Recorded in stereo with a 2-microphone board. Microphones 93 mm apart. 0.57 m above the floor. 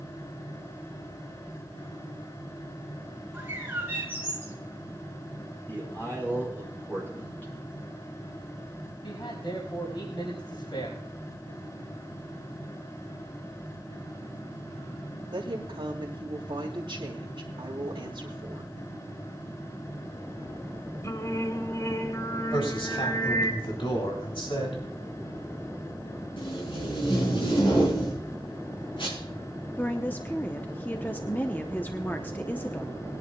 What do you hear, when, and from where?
3.3 s a bird: 20° right (ahead or behind), 2.5 m
5.7 s a man speaking: 20° left (ahead or behind), 4.5 m
9.0 s a man speaking: 55° left (ahead or behind), 5 m
15.3 s a woman speaking: 65° right (ahead or behind), 2.5 m
21.0 s singing: 40° left (ahead or behind), 4.5 m
22.5 s a man speaking: 70° left (ahead or behind), 3.5 m
26.4 s tape being pulled: 70° left (ahead or behind), 4 m
29.8 s a woman speaking: 20° left (ahead or behind), 0.9 m